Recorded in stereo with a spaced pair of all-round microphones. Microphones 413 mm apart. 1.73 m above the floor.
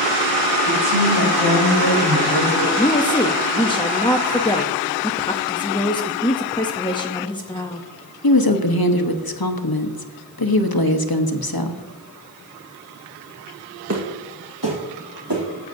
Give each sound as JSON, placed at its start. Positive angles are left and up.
{"t": 0.7, "sound": "a woman speaking", "side_deg": -85, "distance_m": 4.5}
{"t": 2.8, "sound": "a woman speaking", "side_deg": 10, "distance_m": 0.6}
{"t": 8.2, "sound": "a woman speaking", "side_deg": 60, "distance_m": 1.0}
{"t": 13.9, "sound": "footsteps", "side_deg": -35, "distance_m": 2.0}